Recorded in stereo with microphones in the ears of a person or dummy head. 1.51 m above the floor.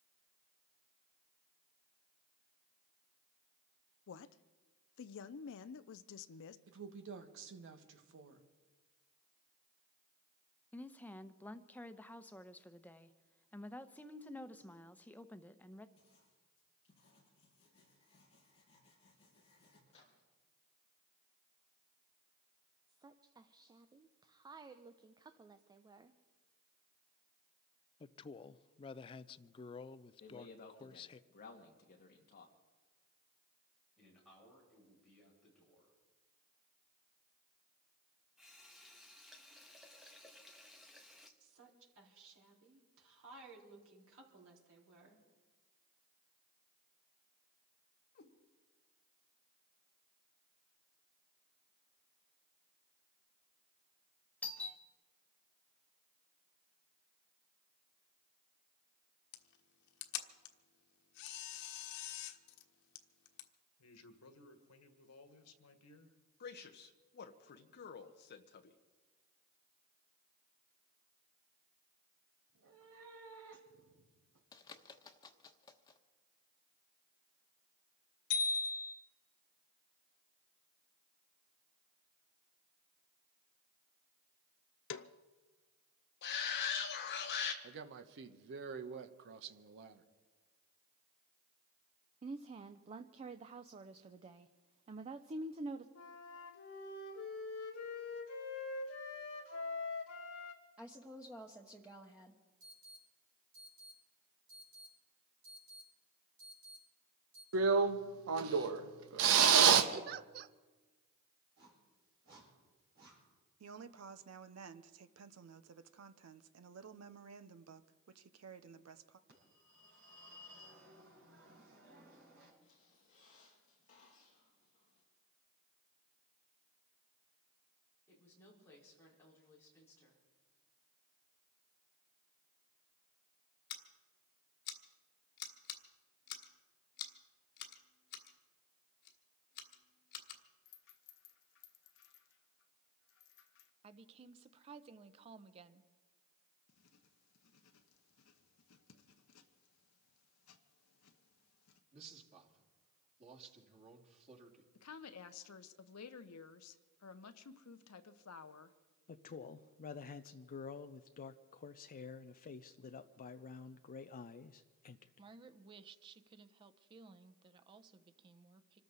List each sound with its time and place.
4.1 s a woman speaking: 70° left (ahead or behind), 0.7 m
6.7 s a woman speaking: 65° right (ahead or behind), 1.5 m
10.7 s a woman speaking: 10° left (ahead or behind), 0.9 m
16.0 s writing: 30° left (ahead or behind), 5 m
19.9 s a microwave: 35° left (ahead or behind), 3.5 m
22.9 s a woman speaking: 20° right (ahead or behind), 0.6 m
28.0 s a man speaking: 25° left (ahead or behind), 0.5 m
30.2 s a man speaking: 55° left (ahead or behind), 2 m
34.0 s a man speaking: 5° left (ahead or behind), 7.5 m
38.4 s a running tap: centre (ahead or behind), 1.2 m
41.4 s a woman speaking: 75° right (ahead or behind), 4.5 m
48.1 s a cat meowing: 50° left (ahead or behind), 1.8 m
54.4 s a doorbell: 10° left (ahead or behind), 0.9 m
59.3 s a camera shutter: 65° left (ahead or behind), 1.3 m
63.8 s a man speaking: 80° left, 1.7 m
66.4 s a man speaking: 55° left (ahead or behind), 1.2 m
72.5 s a cat meowing: 75° right (ahead or behind), 3 m
74.5 s a bird: 20° left (ahead or behind), 1.1 m
78.3 s a bicycle bell: 60° left (ahead or behind), 2 m
84.9 s a snare drum: 60° left (ahead or behind), 0.6 m
86.2 s a shout: 60° left (ahead or behind), 1.6 m
87.6 s a man speaking: 65° right (ahead or behind), 1.1 m
92.2 s a woman speaking: 35° right (ahead or behind), 0.7 m
96.0 s a flute: 70° left (ahead or behind), 2.5 m
100.8 s a woman speaking: 10° right (ahead or behind), 1.1 m
102.6 s an alarm: 60° right (ahead or behind), 7 m
107.5 s a drill: 70° right (ahead or behind), 1.2 m
109.9 s a giggle: 55° right (ahead or behind), 0.6 m
111.6 s a whoosh: 65° right (ahead or behind), 6.5 m
113.6 s a woman speaking: 80° right, 1.0 m
119.3 s a phone ringing: 70° right (ahead or behind), 6 m
122.6 s a squeak: 40° left (ahead or behind), 4 m
128.1 s a woman speaking: 15° left (ahead or behind), 5 m
133.7 s scissors: 55° left (ahead or behind), 1.7 m
140.7 s a rattle: 65° left (ahead or behind), 0.8 m
143.8 s a woman speaking: 30° right (ahead or behind), 0.9 m
146.7 s writing: 75° left (ahead or behind), 1.1 m
151.9 s a man speaking: 40° right (ahead or behind), 2.5 m
154.8 s a woman speaking: 85° left, 1.0 m
159.1 s a man speaking: 45° left (ahead or behind), 0.6 m
165.2 s a woman speaking: 30° right (ahead or behind), 0.9 m